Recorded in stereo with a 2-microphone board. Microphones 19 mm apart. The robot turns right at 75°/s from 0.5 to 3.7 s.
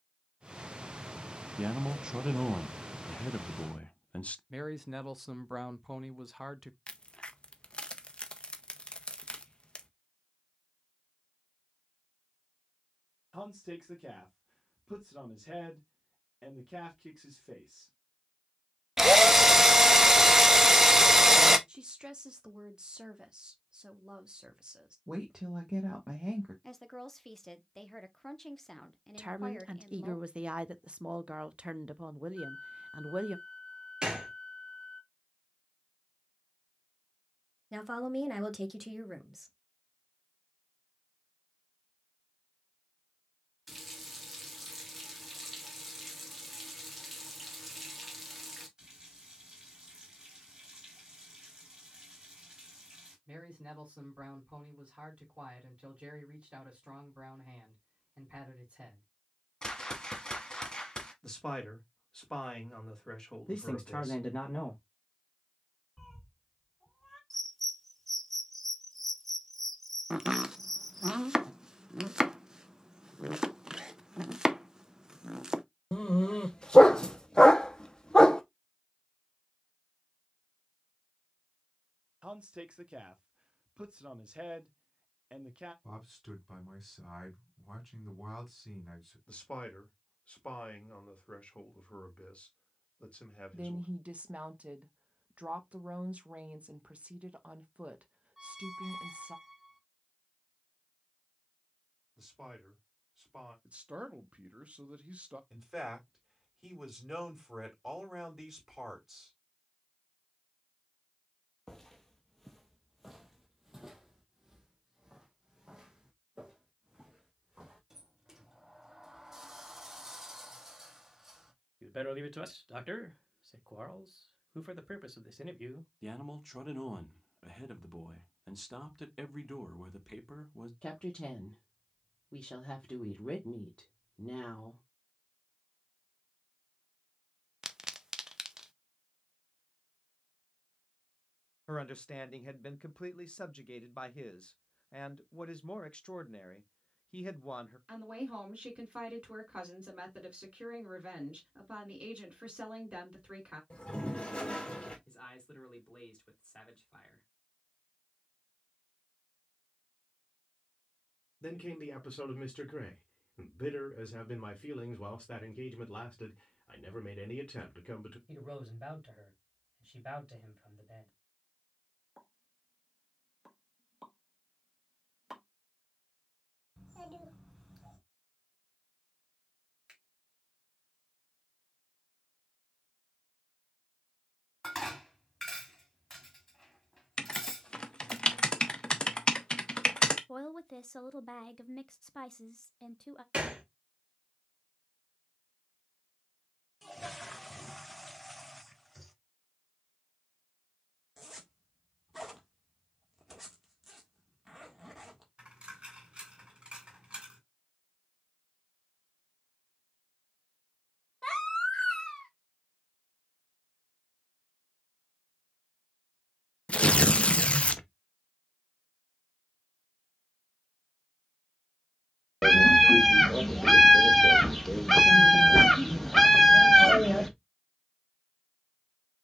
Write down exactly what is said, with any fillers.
The animal trotted on ahead of the boy, and st- Mary's nettlesome brown pony was hard to... Hans takes the calf, puts it on his head, and the calf kicks his face. She stresses the word service, so loves services. Wait till I get out my handkerchief. As the girls feasted, they heard a crunching sound and Determined inquired and in eager low... was the eye that the small girl turned upon William, and William... Now follow me and I will take you to your rooms. Mary's nettlesome brown pony was hard to quiet until Jerry reached out a strong brown hand and patted its head. The spider, spying on the threshold. These things Tarzan did not know. Hans takes the calf, puts it on his head, and the cat... Bob stood by my side, watching the wild scene. I was... The spider, spying on the threshold of her abyss, lets him have his... Then he dismounted, dropped the roan's reins, and proceeded on foot, stooping and... Su- the spider, spy... It startled Peter so that he stopped... In fact, he was known for it all around these parts. Better leave it to us, Doctor, said Quarles, who for the purpose of this interview... The animal trotted on ahead of the boy and stopped at every door where the paper was... Chapter ten. We shall have to eat red meat now. Her understanding had been completely subjugated by his, and, what is more extraordinary, he had won her. On the way home, she confided to her cousins a method of securing revenge upon the agent for selling them the three copies. His eyes literally blazed with savage fire. Then came the episode of Mister Gray. Bitter as have been my feelings whilst that engagement lasted, I never made any attempt to come between... He arose and bowed to her, and she bowed to him from the bed. Boil with this a little bag of mixed spices and two... Uh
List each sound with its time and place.
1.6 s a man speaking: 80° right, 0.5 m; by 4.4 s 80° left, 0.5 m
4.5 s a man speaking: 5° right (ahead or behind), 0.6 m
6.9 s a crack: 50° left (ahead or behind), 0.7 m
13.3 s a man speaking: 25° right (ahead or behind), 1.4 m
19.0 s a drill: 20° right (ahead or behind), 0.7 m
21.7 s a woman speaking: 45° right (ahead or behind), 1.0 m
25.1 s a woman speaking: 25° right (ahead or behind), 1.0 m
26.6 s a woman speaking: 10° left (ahead or behind), 0.7 m
29.2 s a woman speaking: 55° right (ahead or behind), 0.5 m
32.4 s a flute: 25° left (ahead or behind), 2 m
34.0 s a gunshot: 50° right (ahead or behind), 2.5 m
37.7 s a woman speaking: 5° right (ahead or behind), 1.0 m
43.7 s a running tap: 5° left (ahead or behind), 1.5 m
48.8 s a running tap: 40° right (ahead or behind), 3 m
53.3 s a man speaking: 60° right (ahead or behind), 2.5 m
59.6 s a whoosh: 40° left (ahead or behind), 1.5 m
61.2 s a man speaking: 30° left (ahead or behind), 1.8 m
63.5 s a man speaking: 60° left (ahead or behind), 1.0 m
66.0 s a cat meowing: centre (ahead or behind), 2.5 m
67.3 s a bird: 15° left (ahead or behind), 0.8 m
70.1 s chopping: 25° right (ahead or behind), 0.5 m
75.9 s a dog barking: 35° left (ahead or behind), 0.7 m
82.2 s a man speaking: 55° right (ahead or behind), 0.9 m
85.8 s a man speaking: 10° right (ahead or behind), 3 m
89.3 s a man speaking: 70° left (ahead or behind), 1.5 m
93.5 s a woman speaking: 85° right, 0.9 m
98.4 s a squeak: 15° right (ahead or behind), 1.2 m
102.2 s a man speaking: 5° right (ahead or behind), 2.5 m
103.7 s a man speaking: 70° right (ahead or behind), 0.9 m
105.5 s a man speaking: 10° right (ahead or behind), 2.5 m
111.7 s footsteps: 20° left (ahead or behind), 1.3 m; by 117.8 s 40° right (ahead or behind), 3.5 m
117.9 s a sliding door: 20° right (ahead or behind), 0.9 m
121.8 s a man speaking: 20° right (ahead or behind), 1.1 m
126.0 s a man speaking: 5° right (ahead or behind), 1.2 m
130.8 s a woman speaking: 45° left (ahead or behind), 1.1 m
137.6 s a pop: 20° right (ahead or behind), 0.6 m
141.7 s a man speaking: 45° left (ahead or behind), 0.6 m
147.9 s a woman speaking: 65° right (ahead or behind), 3 m
153.7 s a toilet flushing: 55° left (ahead or behind), 1.9 m
155.1 s a man speaking: 45° left (ahead or behind), 2 m
161.4 s a man speaking: 65° left (ahead or behind), 1.5 m
168.3 s a man speaking: 55° right (ahead or behind), 3.5 m
172.2 s a pop: 20° right (ahead or behind), 1.5 m
176.8 s a child speaking: 5° right (ahead or behind), 3.5 m
179.9 s a finger snap: 40° right (ahead or behind), 2 m
184.6 s dishes clattering: 15° left (ahead or behind), 1.9 m
187.2 s writing: 40° left (ahead or behind), 0.7 m
190.3 s a woman speaking: 25° left (ahead or behind), 0.6 m
193.3 s a gunshot: 60° right (ahead or behind), 1.6 m
196.8 s a toilet flushing: 10° left (ahead or behind), 0.6 m
201.2 s a zipper: 15° right (ahead or behind), 1.5 m
205.4 s a dropped coin: 60° right (ahead or behind), 3.5 m
211.2 s a baby crying: 30° left (ahead or behind), 1.5 m
216.7 s tearing paper: 70° left (ahead or behind), 0.6 m
222.4 s a scream: 5° left (ahead or behind), 1.1 m